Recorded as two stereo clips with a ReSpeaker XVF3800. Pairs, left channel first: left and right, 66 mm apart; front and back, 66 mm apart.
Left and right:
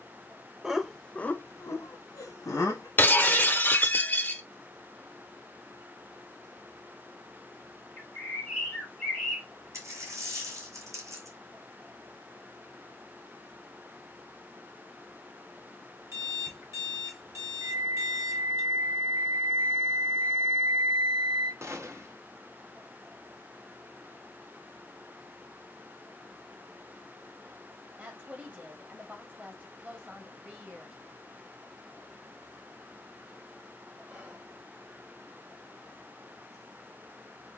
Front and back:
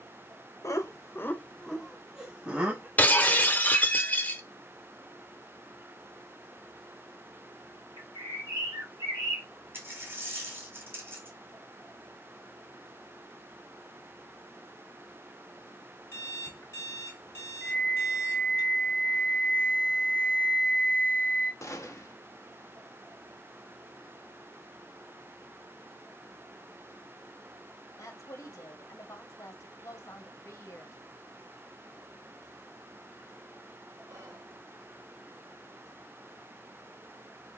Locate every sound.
0.6 s laughter: 10° right, 1.0 m; by 2.9 s 115° left, 1.8 m
3.0 s breaking glass: 45° left, 0.7 m
8.0 s a bird: 170° left, 2.5 m
9.7 s a dropped coin: 125° right, 2.5 m
16.1 s an alarm clock: 50° right, 1.7 m
17.6 s a flute: 120° right, 0.9 m
21.6 s a gunshot: 45° right, 0.8 m
28.0 s a woman speaking: 30° right, 1.6 m
34.1 s whispering: 155° right, 0.7 m